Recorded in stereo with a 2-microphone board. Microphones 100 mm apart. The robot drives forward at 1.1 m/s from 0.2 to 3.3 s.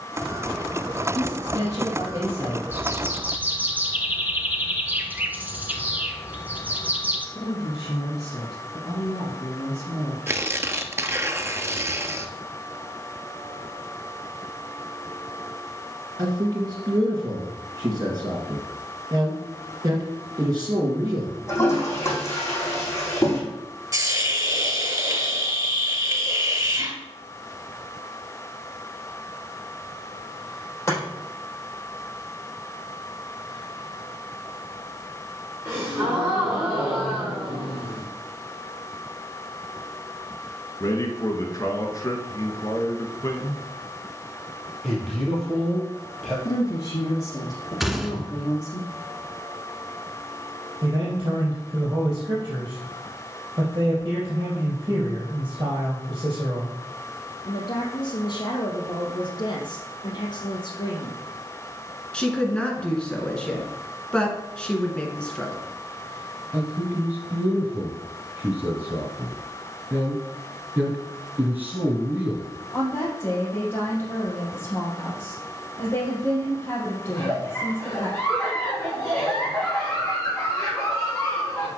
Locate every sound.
1.1 s a man speaking: 45° right (ahead or behind), 1.8 m; by 2.6 s 25° right (ahead or behind), 2.5 m
2.7 s a bird: 20° right (ahead or behind), 0.9 m
7.3 s a woman speaking: 35° left (ahead or behind), 3 m
10.3 s tearing paper: 25° right (ahead or behind), 0.6 m
16.2 s a man speaking: 40° right (ahead or behind), 2.5 m
21.5 s a toilet flushing: 30° left (ahead or behind), 5.5 m
23.9 s a hiss: 35° right (ahead or behind), 1.3 m
30.9 s chopping: 25° left (ahead or behind), 5 m
35.6 s a gasp: 20° right (ahead or behind), 4.5 m
40.8 s a man speaking: 35° left (ahead or behind), 1.5 m
44.8 s a man speaking: centre (ahead or behind), 3.5 m
46.5 s a woman speaking: 45° left (ahead or behind), 1.6 m
47.8 s a gunshot: 5° right (ahead or behind), 1.0 m
50.8 s a man speaking: 50° right (ahead or behind), 3 m
57.4 s a woman speaking: 50° left (ahead or behind), 3 m
62.1 s a woman speaking: 10° left (ahead or behind), 1.9 m
66.5 s a man speaking: 25° right (ahead or behind), 1.9 m
72.7 s a woman speaking: 20° left (ahead or behind), 4 m
77.1 s a giggle: 15° left (ahead or behind), 4.5 m